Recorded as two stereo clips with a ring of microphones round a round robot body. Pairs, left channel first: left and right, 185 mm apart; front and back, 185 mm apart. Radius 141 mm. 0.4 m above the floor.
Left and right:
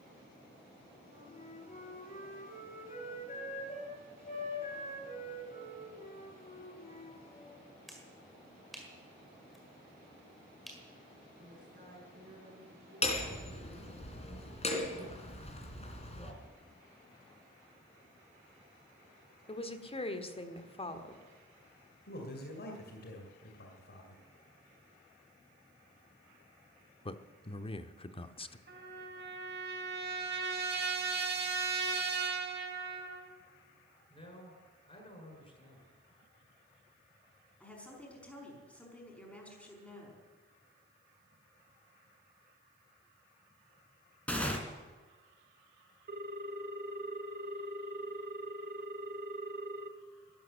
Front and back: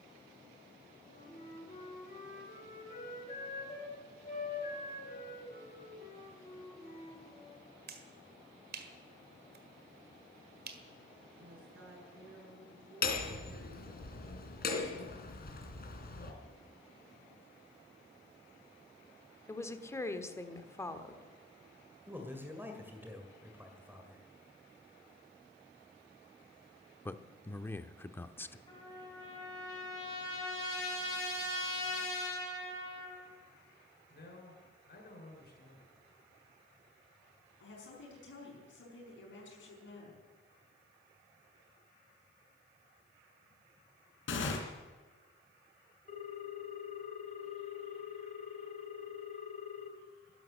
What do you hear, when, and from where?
1.0 s a flute: 50° left, 8 m
7.9 s a finger snap: straight behind, 1.6 m
11.4 s a woman speaking: 150° right, 6.5 m
13.0 s hammering: 35° left, 3 m
19.5 s a woman speaking: 65° left, 1.5 m
22.1 s a man speaking: 105° left, 2 m
27.1 s a man speaking: 70° left, 0.9 m
28.7 s a trumpet: 75° right, 4 m
34.1 s a man speaking: 30° left, 7 m
37.6 s a woman speaking: 5° left, 5 m
44.3 s tearing paper: 5° left, 3 m
46.1 s a ringtone: 55° right, 1.2 m